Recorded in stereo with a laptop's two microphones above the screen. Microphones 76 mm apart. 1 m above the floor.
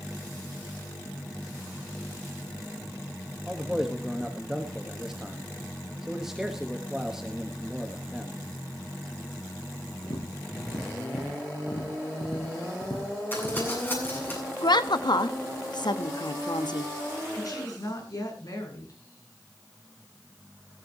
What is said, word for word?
All the boys were grown up and done for by this time, so it is scarcely worthwhile saying anything more about them. Grandpapa, suddenly cried Phronsie. And she's not yet married.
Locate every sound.
3.5 s a man speaking: 5° right (ahead or behind), 1.4 m
10.0 s tapping: 65° left (ahead or behind), 9 m
13.3 s crumpling: 25° left (ahead or behind), 8 m
14.6 s a woman speaking: 70° left (ahead or behind), 1.2 m
17.4 s a woman speaking: 50° left (ahead or behind), 10 m